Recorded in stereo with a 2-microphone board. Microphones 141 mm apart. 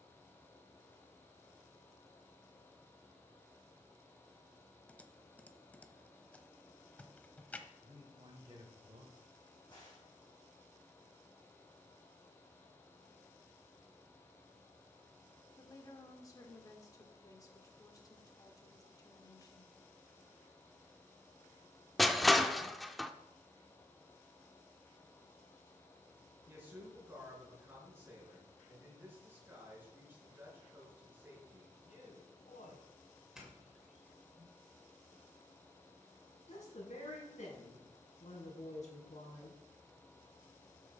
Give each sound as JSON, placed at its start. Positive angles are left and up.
{"t": 4.9, "sound": "typing on a keyboard", "side_deg": 10, "distance_m": 0.8}
{"t": 7.8, "sound": "a man speaking", "side_deg": -40, "distance_m": 2.0}
{"t": 9.7, "sound": "a crack", "side_deg": 30, "distance_m": 5.0}
{"t": 15.6, "sound": "a woman speaking", "side_deg": 25, "distance_m": 1.4}
{"t": 22.0, "sound": "crushing", "side_deg": 0, "distance_m": 0.6}
{"t": 26.5, "sound": "a man speaking", "side_deg": -15, "distance_m": 5.5}
{"t": 31.9, "sound": "a man speaking", "side_deg": 70, "distance_m": 3.0}
{"t": 33.4, "sound": "a doorbell", "side_deg": -5, "distance_m": 2.5}
{"t": 36.5, "sound": "a woman speaking", "side_deg": 60, "distance_m": 4.0}